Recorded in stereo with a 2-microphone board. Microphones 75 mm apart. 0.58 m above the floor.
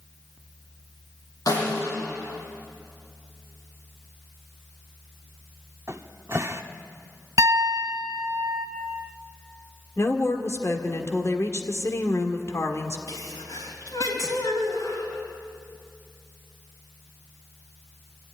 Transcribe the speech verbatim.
No word was spoken until they reached the sitting room of Tarling's.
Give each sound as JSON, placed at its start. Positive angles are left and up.
{"t": 1.5, "sound": "a snare drum", "side_deg": 60, "distance_m": 10.0}
{"t": 5.9, "sound": "a cupboard door", "side_deg": -40, "distance_m": 1.0}
{"t": 7.4, "sound": "a piano", "side_deg": -50, "distance_m": 1.5}
{"t": 10.0, "sound": "a woman speaking", "side_deg": 40, "distance_m": 1.8}
{"t": 13.1, "sound": "a sneeze", "side_deg": 75, "distance_m": 3.5}